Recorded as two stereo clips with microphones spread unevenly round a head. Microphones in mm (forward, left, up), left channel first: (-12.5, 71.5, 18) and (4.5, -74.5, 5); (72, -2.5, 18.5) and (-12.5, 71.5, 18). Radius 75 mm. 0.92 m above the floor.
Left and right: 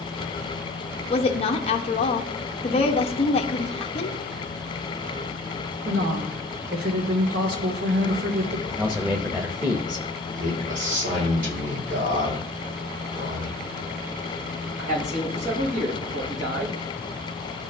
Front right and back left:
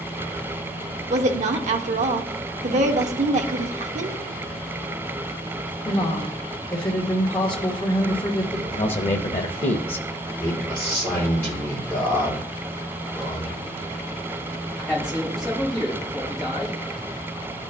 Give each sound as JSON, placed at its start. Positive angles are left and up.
{"t": 1.1, "sound": "a woman speaking", "azimuth_deg": 150, "distance_m": 1.0}
{"t": 5.8, "sound": "a woman speaking", "azimuth_deg": -105, "distance_m": 2.0}
{"t": 8.7, "sound": "a man speaking", "azimuth_deg": 0, "distance_m": 0.6}
{"t": 10.4, "sound": "a man speaking", "azimuth_deg": -115, "distance_m": 4.5}
{"t": 14.8, "sound": "a man speaking", "azimuth_deg": -125, "distance_m": 4.5}